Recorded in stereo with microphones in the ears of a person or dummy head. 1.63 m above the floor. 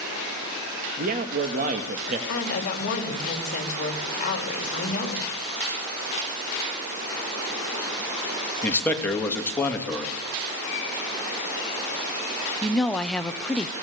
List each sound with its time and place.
1.0 s a man speaking: 45° right (ahead or behind), 2 m
2.3 s a woman speaking: 40° left (ahead or behind), 5.5 m
8.6 s a man speaking: 5° left (ahead or behind), 3 m
12.6 s a woman speaking: centre (ahead or behind), 1.0 m